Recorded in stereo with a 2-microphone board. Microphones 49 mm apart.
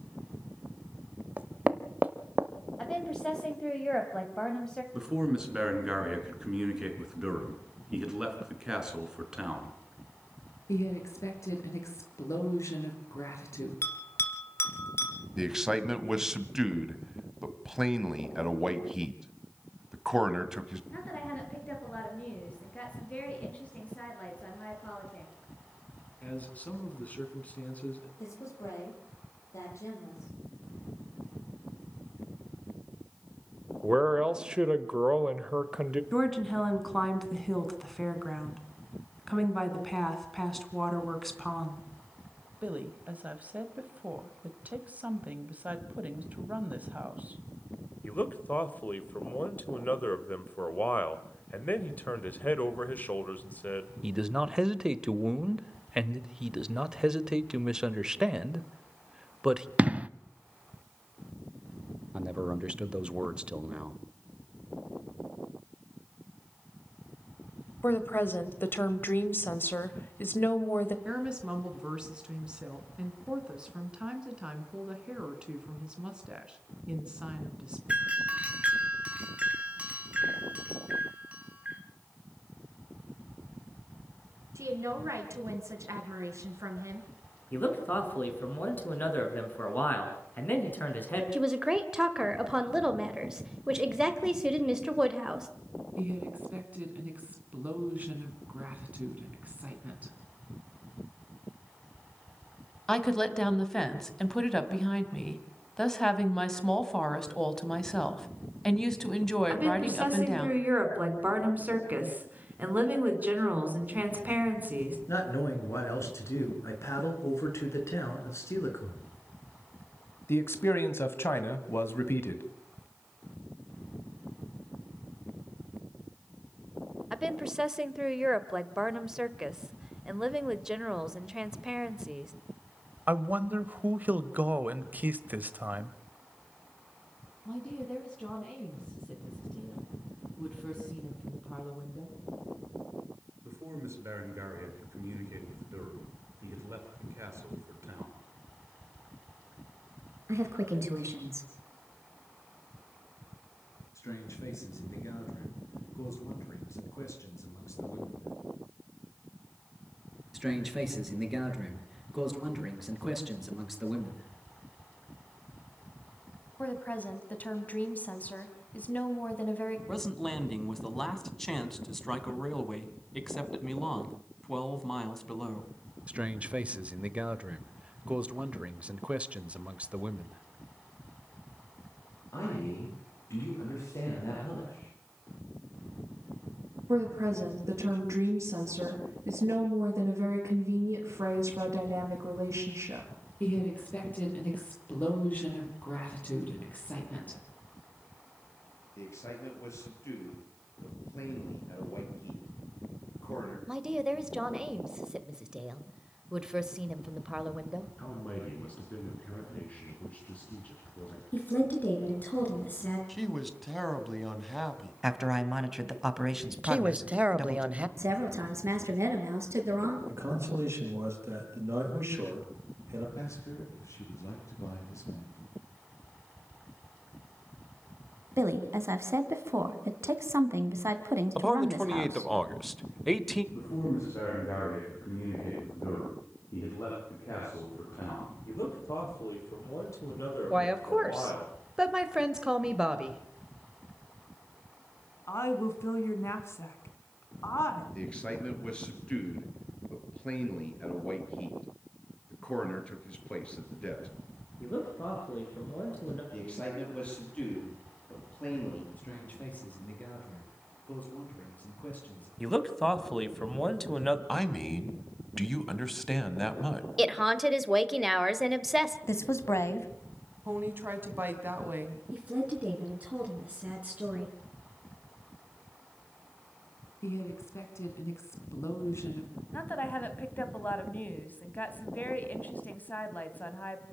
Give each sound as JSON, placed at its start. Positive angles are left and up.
{"t": 1.4, "sound": "knocking", "side_deg": -35, "distance_m": 1.0}
{"t": 2.8, "sound": "a woman speaking", "side_deg": 10, "distance_m": 1.9}
{"t": 4.9, "sound": "a man speaking", "side_deg": -10, "distance_m": 4.5}
{"t": 10.7, "sound": "a woman speaking", "side_deg": 75, "distance_m": 5.5}
{"t": 13.8, "sound": "a bell", "side_deg": 55, "distance_m": 2.5}
{"t": 15.4, "sound": "a man speaking", "side_deg": -10, "distance_m": 1.7}
{"t": 20.9, "sound": "a woman speaking", "side_deg": 30, "distance_m": 5.0}
{"t": 26.2, "sound": "a man speaking", "side_deg": 30, "distance_m": 3.5}
{"t": 28.2, "sound": "a woman speaking", "side_deg": 75, "distance_m": 9.5}
{"t": 33.8, "sound": "a man speaking", "side_deg": -20, "distance_m": 1.1}
{"t": 36.1, "sound": "a woman speaking", "side_deg": 5, "distance_m": 3.0}
{"t": 42.6, "sound": "a woman speaking", "side_deg": -30, "distance_m": 1.8}
{"t": 48.0, "sound": "a man speaking", "side_deg": 30, "distance_m": 1.4}
{"t": 54.0, "sound": "a man speaking", "side_deg": -15, "distance_m": 0.9}
{"t": 59.8, "sound": "an explosion", "side_deg": -30, "distance_m": 0.5}
{"t": 62.1, "sound": "a man speaking", "side_deg": -25, "distance_m": 1.0}
{"t": 67.8, "sound": "a woman speaking", "side_deg": 40, "distance_m": 1.6}
{"t": 71.0, "sound": "a woman speaking", "side_deg": -15, "distance_m": 2.5}
{"t": 77.9, "sound": "a doorbell", "side_deg": -25, "distance_m": 3.0}
{"t": 84.5, "sound": "a woman speaking", "side_deg": -75, "distance_m": 3.5}
{"t": 87.5, "sound": "a man speaking", "side_deg": 35, "distance_m": 4.5}
{"t": 91.3, "sound": "a woman speaking", "side_deg": -15, "distance_m": 1.3}
{"t": 96.0, "sound": "a woman speaking", "side_deg": -30, "distance_m": 3.0}
{"t": 102.9, "sound": "a woman speaking", "side_deg": 5, "distance_m": 2.5}
{"t": 109.5, "sound": "a woman speaking", "side_deg": -35, "distance_m": 4.0}
{"t": 115.1, "sound": "a man speaking", "side_deg": 65, "distance_m": 4.5}
{"t": 120.3, "sound": "a man speaking", "side_deg": 50, "distance_m": 1.9}
{"t": 127.1, "sound": "a woman speaking", "side_deg": -15, "distance_m": 1.1}
{"t": 133.1, "sound": "a man speaking", "side_deg": -35, "distance_m": 1.2}
{"t": 137.4, "sound": "a woman speaking", "side_deg": 10, "distance_m": 3.0}
{"t": 143.4, "sound": "a man speaking", "side_deg": -65, "distance_m": 6.0}
{"t": 150.3, "sound": "a woman speaking", "side_deg": -70, "distance_m": 4.5}
{"t": 153.9, "sound": "a man speaking", "side_deg": 75, "distance_m": 6.0}
{"t": 160.3, "sound": "a man speaking", "side_deg": -5, "distance_m": 5.0}
{"t": 166.6, "sound": "a woman speaking", "side_deg": 30, "distance_m": 2.5}
{"t": 169.9, "sound": "a man speaking", "side_deg": 5, "distance_m": 2.0}
{"t": 176.1, "sound": "a man speaking", "side_deg": -25, "distance_m": 1.0}
{"t": 182.3, "sound": "a man speaking", "side_deg": 75, "distance_m": 9.0}
{"t": 186.9, "sound": "a woman speaking", "side_deg": -75, "distance_m": 4.5}
{"t": 193.4, "sound": "a woman speaking", "side_deg": 35, "distance_m": 9.0}
{"t": 199.0, "sound": "a man speaking", "side_deg": 70, "distance_m": 6.5}
{"t": 203.7, "sound": "a woman speaking", "side_deg": -15, "distance_m": 1.4}
{"t": 208.0, "sound": "a man speaking", "side_deg": 30, "distance_m": 4.5}
{"t": 211.3, "sound": "a woman speaking", "side_deg": 40, "distance_m": 4.5}
{"t": 213.1, "sound": "a man speaking", "side_deg": 0, "distance_m": 2.0}
{"t": 215.0, "sound": "a man speaking", "side_deg": -10, "distance_m": 1.7}
{"t": 216.6, "sound": "a man speaking", "side_deg": -30, "distance_m": 1.2}
{"t": 218.0, "sound": "a woman speaking", "side_deg": -65, "distance_m": 5.0}
{"t": 220.1, "sound": "a man speaking", "side_deg": -55, "distance_m": 6.5}
{"t": 223.2, "sound": "a man speaking", "side_deg": 80, "distance_m": 7.0}
{"t": 228.4, "sound": "a woman speaking", "side_deg": -65, "distance_m": 2.0}
{"t": 231.3, "sound": "a man speaking", "side_deg": 0, "distance_m": 1.1}
{"t": 233.5, "sound": "a man speaking", "side_deg": 65, "distance_m": 10.0}
{"t": 238.4, "sound": "a man speaking", "side_deg": 85, "distance_m": 7.5}
{"t": 240.5, "sound": "a woman speaking", "side_deg": -15, "distance_m": 1.3}
{"t": 245.3, "sound": "a woman speaking", "side_deg": 60, "distance_m": 3.0}
{"t": 247.9, "sound": "a man speaking", "side_deg": 20, "distance_m": 4.5}
{"t": 254.6, "sound": "a man speaking", "side_deg": 35, "distance_m": 4.5}
{"t": 256.3, "sound": "a man speaking", "side_deg": 25, "distance_m": 10.0}
{"t": 259.0, "sound": "a man speaking", "side_deg": 35, "distance_m": 8.5}
{"t": 262.4, "sound": "a man speaking", "side_deg": 5, "distance_m": 1.7}
{"t": 264.3, "sound": "a man speaking", "side_deg": 5, "distance_m": 2.0}
{"t": 267.0, "sound": "a woman speaking", "side_deg": -5, "distance_m": 1.2}
{"t": 269.1, "sound": "a woman speaking", "side_deg": 65, "distance_m": 1.9}
{"t": 270.4, "sound": "a woman speaking", "side_deg": -45, "distance_m": 3.0}
{"t": 272.1, "sound": "a woman speaking", "side_deg": -30, "distance_m": 3.5}
{"t": 277.0, "sound": "a woman speaking", "side_deg": 65, "distance_m": 3.0}
{"t": 279.5, "sound": "a woman speaking", "side_deg": 35, "distance_m": 2.0}